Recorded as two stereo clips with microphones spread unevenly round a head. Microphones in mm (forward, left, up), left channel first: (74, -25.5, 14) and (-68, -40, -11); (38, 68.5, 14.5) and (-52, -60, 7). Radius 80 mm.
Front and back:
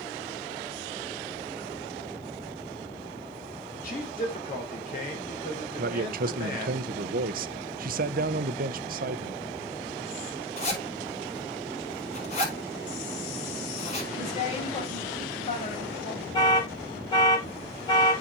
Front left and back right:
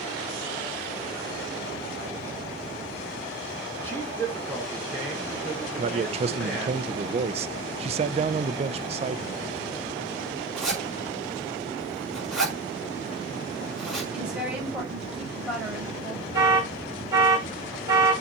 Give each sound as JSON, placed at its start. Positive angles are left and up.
{"t": 3.7, "sound": "a man speaking", "azimuth_deg": -25, "distance_m": 4.5}
{"t": 5.8, "sound": "a man speaking", "azimuth_deg": -175, "distance_m": 0.7}
{"t": 10.6, "sound": "a zipper", "azimuth_deg": -35, "distance_m": 6.0}
{"t": 14.1, "sound": "a woman speaking", "azimuth_deg": -40, "distance_m": 6.0}
{"t": 16.3, "sound": "an alarm", "azimuth_deg": -55, "distance_m": 5.0}